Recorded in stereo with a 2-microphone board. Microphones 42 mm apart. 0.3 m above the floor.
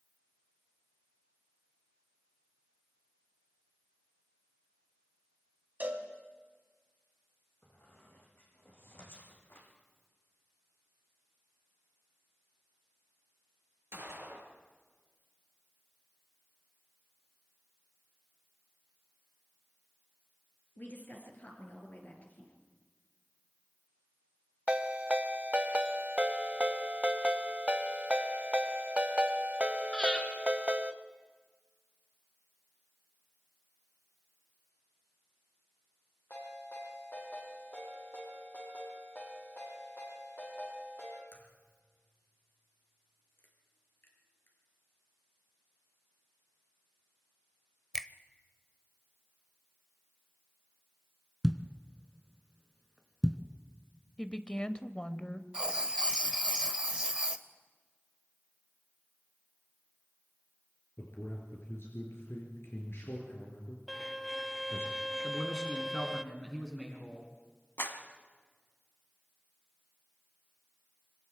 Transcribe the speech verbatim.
We discussed it hotly all the way back to camp. He began to wonder the breath of his good faith came short, however. The blemish Eden fell from him, and he was made whole.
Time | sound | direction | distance
5.8 | a cowbell | 40° right (ahead or behind) | 2.5 m
7.6 | a squeak | 70° left (ahead or behind) | 6 m
13.9 | a gunshot | 80° right | 5 m
20.8 | a woman speaking | 45° left (ahead or behind) | 5.5 m
24.7 | a ringtone | 30° right (ahead or behind) | 1.0 m
29.9 | breathing | 25° left (ahead or behind) | 3 m
36.3 | a ringtone | 45° left (ahead or behind) | 9 m
41.3 | a crack | 60° left (ahead or behind) | 4.5 m
47.9 | a finger snap | 20° left (ahead or behind) | 0.8 m
51.4 | a thud | 10° left (ahead or behind) | 1.0 m
54.2 | a woman speaking | 25° left (ahead or behind) | 1.0 m
55.5 | writing | 20° right (ahead or behind) | 0.8 m
61.0 | a man speaking | 70° left (ahead or behind) | 4.5 m
63.9 | a violin | centre (ahead or behind) | 0.6 m
65.2 | a man speaking | 10° left (ahead or behind) | 3.5 m
67.8 | a clap | 60° left (ahead or behind) | 2 m